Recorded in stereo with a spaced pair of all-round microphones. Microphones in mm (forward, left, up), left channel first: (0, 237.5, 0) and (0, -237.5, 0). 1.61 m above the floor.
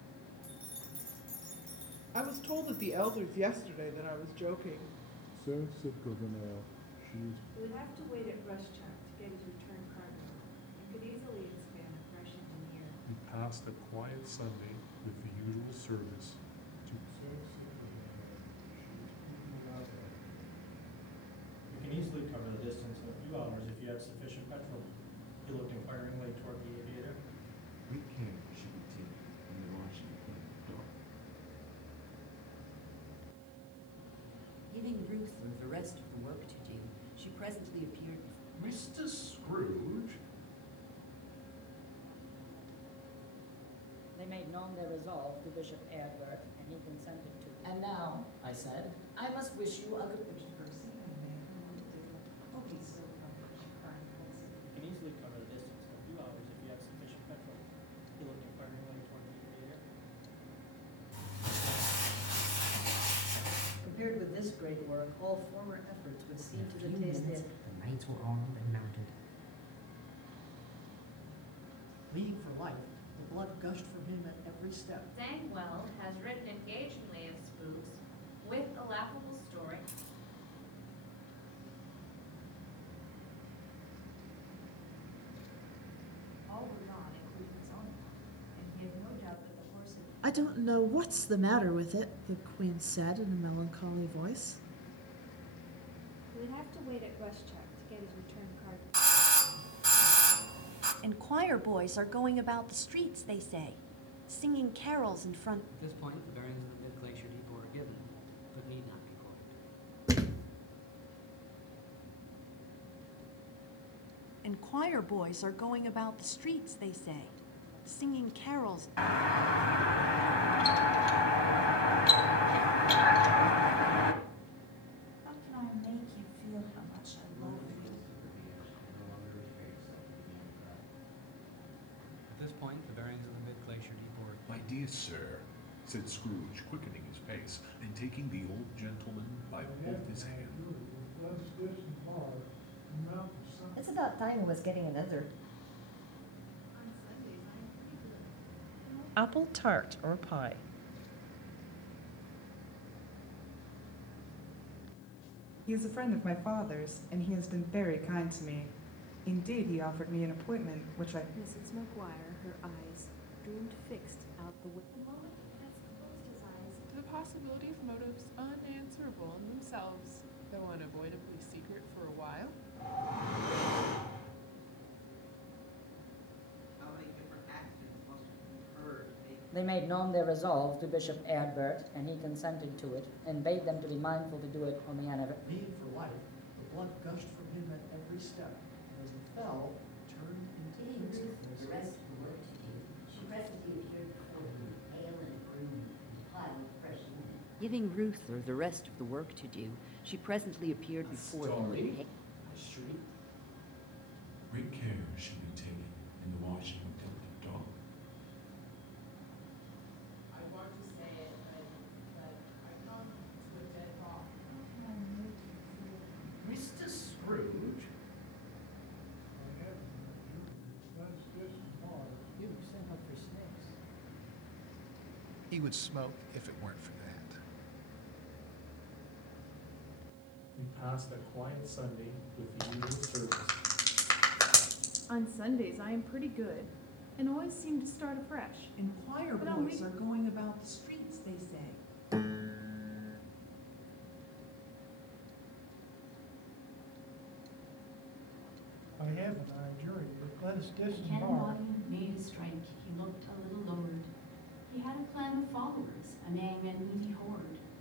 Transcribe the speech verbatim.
I was told at the elders yesterday that I was joking. Sarah Sitko Donnell, she's... You would have to wait at Rushchak to get his return cargo. You could easily expand a fresh engineer. He passed a quiet Sunday with the usual service to... Sarah Sitko Donnell, she's... You can easily cover the distance in a few hours if you have sufficient petrol. He looked inquiringly toward the aviator. We can't should be taken in the Washington dark. Giving Ruth the rest of the work to do, she presently appeared before Mister Scrooge. They made known their resolve to Bishop Egbert, and he consented to it. And now, I said, I must wish you a good Bishop Percy. Oh, he's so rubbish. You can easily cover the distance in a few hours if you have sufficient petrol. He looked inquiringly toward the aviator. Compared with this great work, all former efforts would seem to the taste that the knights were armed and mounted. Fleeing for life, the blood gushed from him at every step. Dangwell has written engagingly of spooks, with a laughable story. All were not, including his own one, and he had no doubt that the horse had... I don't know what's the matter with it, the Queen said in a melancholy voice. We would have to wait at Rushchak to get his return cargo. And choir boys are going about the streets, they say, singing carols in front. At this point, the bearings of the mid-glacier depot are given, but need not be quoted. And choir boys are going about the streets, they say, singing carols. How can I make you feel how much I love you? At this point, the bearings of the mid-glacier depot are... My dear sir, said Scrooge, quickening his pace, and taking the old gentleman by both his hands. It's about time I was getting another. Apple tart or pie? He is a friend of my father's, and he has been very kind to me. Indeed, he offered me an appointment, which I... Missus Maguire, her eyes dreamed fixed out the window. The moment he has closed his eyes, the possibility of motives unanswerable in themselves, though unavoidably secret for a while. How many different accents must have been heard? They made known their resolve to Bishop Egbert, and he consented to it, and bade them to be mindful to do it on the anniversary. Being for life, the blood gushed from him at every step, and as he fell, turned into Ruth. The rest of the work to do, she presently appeared before him, pale and bruised, and piled with fresh linen. Giving Ruther the rest of the work to do, she presently appeared a before story? him. A street. Great care should be taken in the washing of delicate dog. I want to say it, but, but I come to a dead halt. Mister Scrooge? I have that's just hard. You sent up for snakes. He would smoke if it weren't for that. We passed a quiet Sunday with the usual service. On Sundays, I am pretty good, and always seem to start afresh. And choir but boys are going about the streets, they say. I haven't, I adjure you. Let us distance bar. Cannonbody made a strike. He looked a little lowered. He had a clan of followers, a nang and needy horde.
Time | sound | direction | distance
0.4 | keys jangling | 75° right (ahead or behind) | 3.5 m
2.1 | a woman speaking | 15° right (ahead or behind) | 1.6 m
5.3 | a man speaking | 5° left (ahead or behind) | 0.8 m
7.5 | a woman speaking | 5° left (ahead or behind) | 4.5 m
13.1 | a man speaking | 65° left (ahead or behind) | 1.3 m
17.1 | a man speaking | 80° right | 4 m
21.7 | a man speaking | 15° right (ahead or behind) | 8.5 m
27.9 | a man speaking | 35° right (ahead or behind) | 1.2 m
34.7 | a woman speaking | 80° right | 1.4 m
38.5 | a man speaking | 85° right | 3.5 m
44.1 | a man speaking | 15° right (ahead or behind) | 2 m
47.6 | a man speaking | 70° right (ahead or behind) | 4.5 m
50.3 | a woman speaking | 65° right (ahead or behind) | 3 m
54.6 | a man speaking | 15° right (ahead or behind) | 3 m
61.1 | crumpling | 50° right (ahead or behind) | 6 m
63.8 | a man speaking | 40° right (ahead or behind) | 4.5 m
66.5 | a man speaking | 60° right (ahead or behind) | 1.3 m
72.1 | a man speaking | 60° right (ahead or behind) | 2.5 m
75.2 | a woman speaking | 25° right (ahead or behind) | 5.5 m
79.9 | a camera shutter | 60° right (ahead or behind) | 3.5 m
86.5 | a woman speaking | 45° right (ahead or behind) | 6.5 m
90.2 | a woman speaking | 30° right (ahead or behind) | 0.6 m
96.3 | a woman speaking | 10° right (ahead or behind) | 2 m
98.9 | a doorbell | 60° right (ahead or behind) | 0.9 m
101.0 | a woman speaking | 65° right (ahead or behind) | 0.7 m
105.7 | a man speaking | 40° left (ahead or behind) | 1.6 m
110.1 | a thud | 5° right (ahead or behind) | 0.9 m
114.4 | a woman speaking | 50° left (ahead or behind) | 0.6 m
119.0 | a doorbell | 60° left (ahead or behind) | 1.7 m
125.2 | a woman speaking | 75° right (ahead or behind) | 3 m
127.3 | a man speaking | 35° right (ahead or behind) | 3 m
132.3 | a man speaking | 75° right (ahead or behind) | 0.9 m
134.5 | a man speaking | 20° left (ahead or behind) | 2 m
139.6 | a man speaking | 30° right (ahead or behind) | 8.5 m
143.8 | a woman speaking | 65° right (ahead or behind) | 0.9 m
146.7 | a woman speaking | 30° right (ahead or behind) | 7.5 m
149.2 | a woman speaking | 80° right | 0.6 m
155.7 | a woman speaking | 5° left (ahead or behind) | 2.5 m
161.3 | a woman speaking | 5° left (ahead or behind) | 1.4 m
164.9 | a woman speaking | 80° right | 5 m
166.9 | a woman speaking | 60° right (ahead or behind) | 0.8 m
172.8 | a whoosh | 20° left (ahead or behind) | 4.5 m
176.8 | a man speaking | 35° right (ahead or behind) | 6 m
179.5 | a man speaking | 10° left (ahead or behind) | 1.5 m
185.4 | a man speaking | 70° right (ahead or behind) | 4.5 m
190.8 | a woman speaking | 60° right (ahead or behind) | 7 m
197.6 | a woman speaking | 5° right (ahead or behind) | 0.6 m
201.0 | a man speaking | 35° right (ahead or behind) | 8.5 m
204.5 | a man speaking | 65° right (ahead or behind) | 6.5 m
210.3 | a woman speaking | 40° right (ahead or behind) | 8.5 m
214.5 | a woman speaking | 20° left (ahead or behind) | 5 m
216.4 | a man speaking | 85° right | 4 m
219.4 | a man speaking | 80° right | 2 m
222.4 | a man speaking | 55° left (ahead or behind) | 1.5 m
225.5 | a man speaking | 70° right (ahead or behind) | 0.5 m
230.6 | a man speaking | 10° right (ahead or behind) | 3.5 m
232.6 | a crack | 5° left (ahead or behind) | 2 m
235.1 | a woman speaking | 5° right (ahead or behind) | 2 m
238.8 | a woman speaking | 35° left (ahead or behind) | 2.5 m
242.1 | a piano | 5° right (ahead or behind) | 0.7 m
249.0 | a man speaking | 85° right | 1.3 m
250.9 | a woman speaking | 40° right (ahead or behind) | 6 m